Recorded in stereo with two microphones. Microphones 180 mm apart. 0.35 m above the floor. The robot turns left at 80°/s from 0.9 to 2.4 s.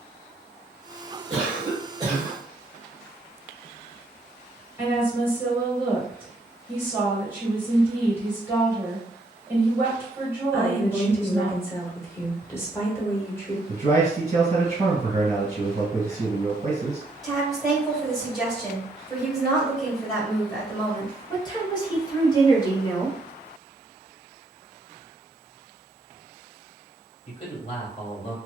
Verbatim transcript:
And as Messala looked, he saw that she was indeed his daughter, and he wept for joy I am that she was reconciled with you, despite the way you treat me. The driest details had a charm for her now that she was likely to see the real places. Tad was thankful for the suggestion, for he was not looking for that move at the moment. What time was he through dinner, do you know? You couldn't laugh all alone.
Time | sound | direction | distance
1.3 | a cough | 85° right | 1.8 m
4.8 | a woman speaking | 15° right (ahead or behind) | 1.5 m
10.5 | a woman speaking | 15° left (ahead or behind) | 1.0 m
13.7 | a man speaking | 45° right (ahead or behind) | 1.7 m
17.2 | a woman speaking | centre (ahead or behind) | 1.8 m
21.3 | a woman speaking | 25° left (ahead or behind) | 1.0 m
27.3 | a man speaking | 35° left (ahead or behind) | 1.4 m